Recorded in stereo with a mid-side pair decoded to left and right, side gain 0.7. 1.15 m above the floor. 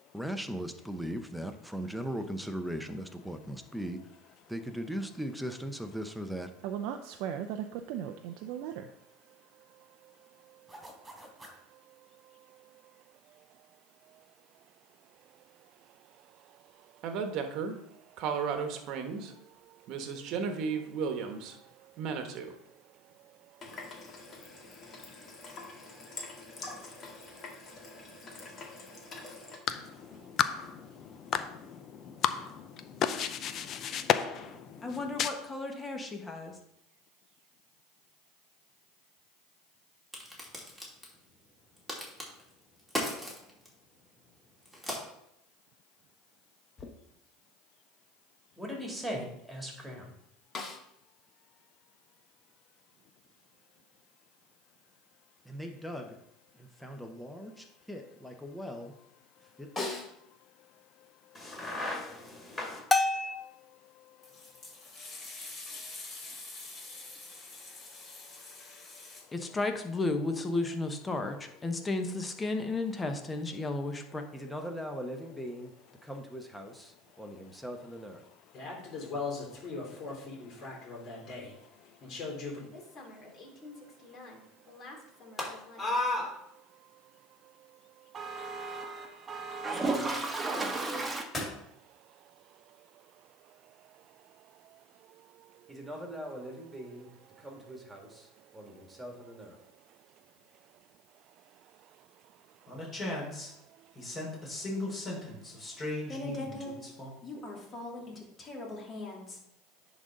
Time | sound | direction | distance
0.1 | a man speaking | 5° right | 0.8 m
6.6 | a woman speaking | 70° right | 0.5 m
10.7 | a zipper | 10° right | 3 m
17.0 | a woman speaking | 60° right | 1.2 m
23.6 | a running tap | 35° left | 1.8 m
29.7 | a clap | 45° left | 0.6 m
34.8 | a woman speaking | 15° left | 1.5 m
40.1 | a crack | straight ahead | 2.5 m
46.8 | knocking | 25° left | 1.0 m
48.6 | a man speaking | 5° right | 2.5 m
50.5 | a snare drum | 30° left | 1.3 m
55.5 | a man speaking | straight ahead | 1.0 m
59.8 | a snare drum | 20° left | 4 m
61.4 | a crack | 15° left | 2 m
62.9 | a bell | 10° left | 0.7 m
64.2 | a running tap | 30° left | 3.5 m
69.3 | a woman speaking | 15° left | 1.0 m
74.3 | a man speaking | straight ahead | 1.0 m
78.5 | a man speaking | 40° left | 4 m
82.7 | a woman speaking | 35° left | 3 m
85.4 | a scream | 20° left | 3.5 m
88.1 | a buzzer | 35° right | 1.0 m
89.6 | a toilet flushing | 20° right | 1.0 m
91.3 | a door slam | 15° left | 4.5 m
95.7 | a man speaking | 10° right | 2 m
102.7 | a man speaking | 25° left | 3.5 m
106.1 | a woman speaking | 30° left | 3 m